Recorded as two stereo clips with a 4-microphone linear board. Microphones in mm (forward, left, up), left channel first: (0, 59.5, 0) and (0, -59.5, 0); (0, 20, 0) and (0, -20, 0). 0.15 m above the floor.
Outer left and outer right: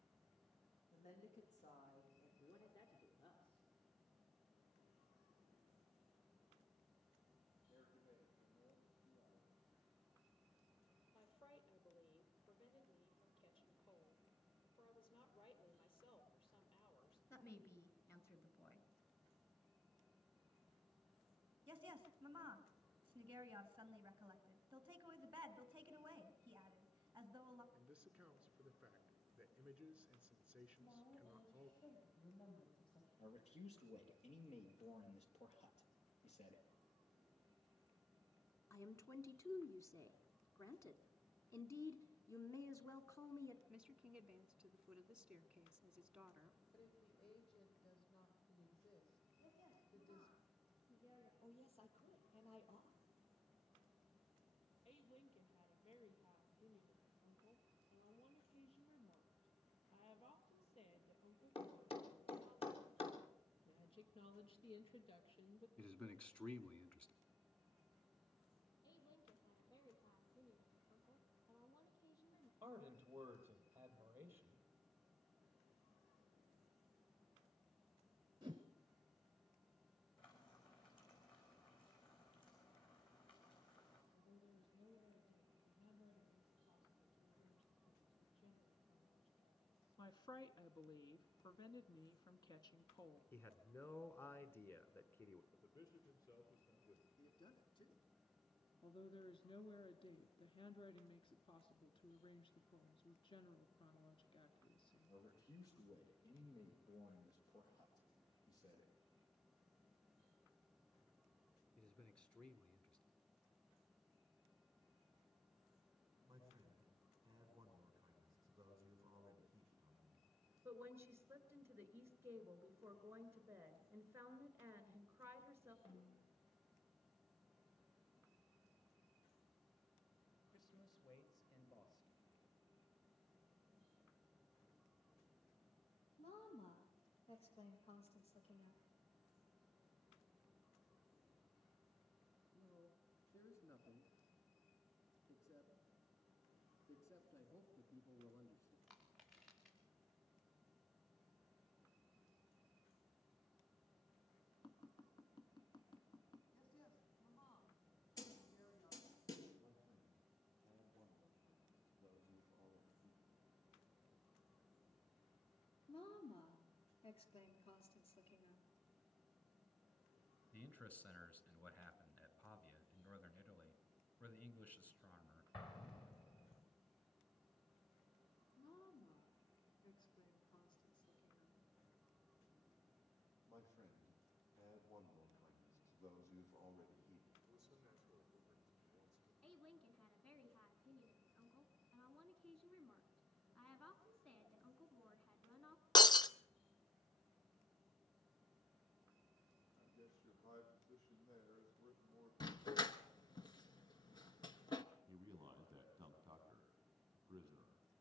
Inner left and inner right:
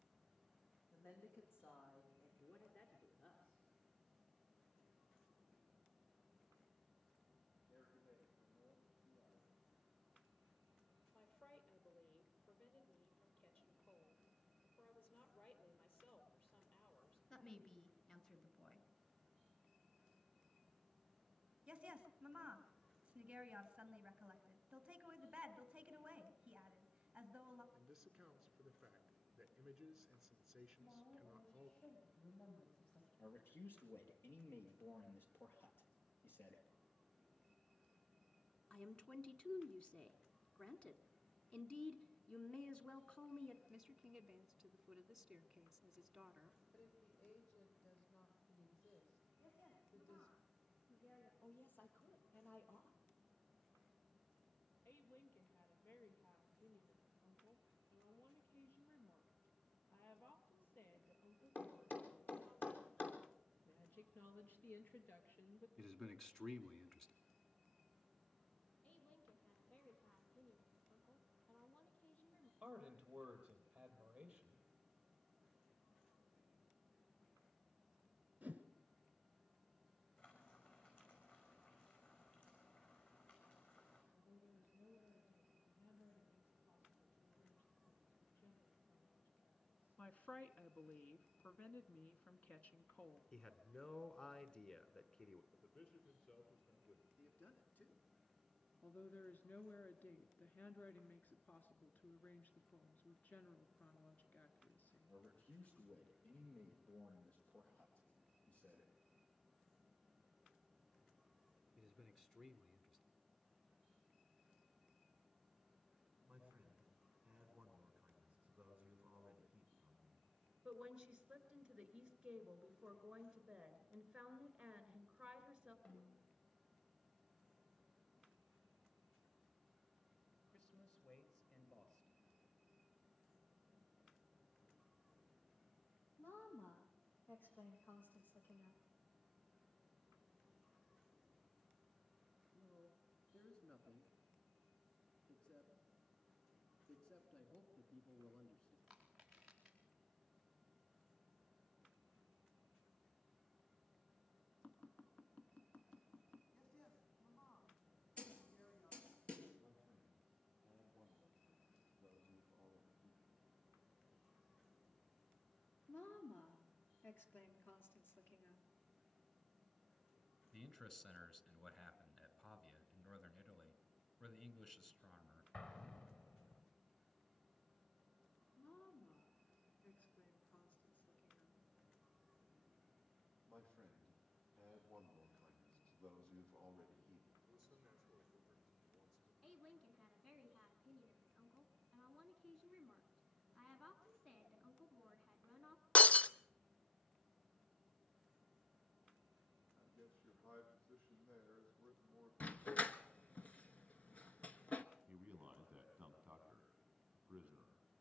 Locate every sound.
0.9 s a woman speaking: 80° left, 8 m
2.4 s a man speaking: 45° left (ahead or behind), 2.5 m
7.7 s a man speaking: 80° left, 8 m
11.1 s a woman speaking: 45° left (ahead or behind), 3.5 m
17.3 s a woman speaking: 20° left (ahead or behind), 2 m
21.7 s a woman speaking: 20° right (ahead or behind), 1.7 m
27.7 s a man speaking: 10° right (ahead or behind), 1.9 m
30.7 s a woman speaking: 40° left (ahead or behind), 5.5 m
33.2 s a man speaking: 65° left (ahead or behind), 4 m
38.7 s a woman speaking: 25° left (ahead or behind), 1.2 m
43.7 s a woman speaking: 10° right (ahead or behind), 1.1 m
46.7 s a woman speaking: 50° left (ahead or behind), 5 m
49.4 s a woman speaking: 75° left (ahead or behind), 6.5 m
51.4 s a woman speaking: 55° left (ahead or behind), 3.5 m
54.9 s a woman speaking: 60° left (ahead or behind), 2.5 m
61.5 s a thud: 55° left (ahead or behind), 3 m
63.6 s a woman speaking: 50° left (ahead or behind), 3 m
65.8 s a man speaking: 10° left (ahead or behind), 1.3 m
68.8 s a woman speaking: 35° left (ahead or behind), 4 m
72.6 s a man speaking: 20° right (ahead or behind), 4.5 m
78.4 s a whoosh: 40° right (ahead or behind), 1.1 m
80.2 s frying: 45° left (ahead or behind), 5.5 m
84.1 s a woman speaking: 60° left (ahead or behind), 4.5 m
90.0 s a woman speaking: 35° left (ahead or behind), 1.3 m
93.3 s a man speaking: 20° left (ahead or behind), 1.3 m
95.5 s a man speaking: 35° left (ahead or behind), 2 m
97.2 s a man speaking: 40° left (ahead or behind), 1.7 m
98.8 s a woman speaking: 45° left (ahead or behind), 1.6 m
105.1 s a man speaking: 35° left (ahead or behind), 4.5 m
111.8 s a man speaking: 10° left (ahead or behind), 1.1 m
116.2 s a man speaking: 30° right (ahead or behind), 8 m
120.7 s a woman speaking: 20° right (ahead or behind), 2.5 m
125.8 s a snare drum: 50° left (ahead or behind), 10 m
130.5 s a man speaking: 35° left (ahead or behind), 3 m
136.2 s a woman speaking: 55° left (ahead or behind), 5.5 m
142.5 s a man speaking: 25° left (ahead or behind), 1.7 m
148.9 s crushing: centre (ahead or behind), 4.5 m
154.6 s tapping: 40° left (ahead or behind), 1.7 m
156.5 s a woman speaking: 40° left (ahead or behind), 6 m
158.2 s a snare drum: 30° left (ahead or behind), 3.5 m
159.6 s a man speaking: 25° left (ahead or behind), 5 m
165.9 s a woman speaking: 55° left (ahead or behind), 3 m
170.5 s a man speaking: 15° left (ahead or behind), 1.7 m
175.5 s an explosion: 40° left (ahead or behind), 3.5 m
178.6 s a woman speaking: 40° left (ahead or behind), 2 m
183.4 s a man speaking: 25° left (ahead or behind), 7 m
187.5 s a man speaking: 5° right (ahead or behind), 8.5 m
189.4 s a woman speaking: 10° left (ahead or behind), 1.7 m
195.9 s breaking glass: 35° left (ahead or behind), 0.5 m
199.8 s a man speaking: 35° left (ahead or behind), 6 m
202.4 s a dog barking: 35° left (ahead or behind), 0.9 m
205.1 s a man speaking: 30° right (ahead or behind), 4.5 m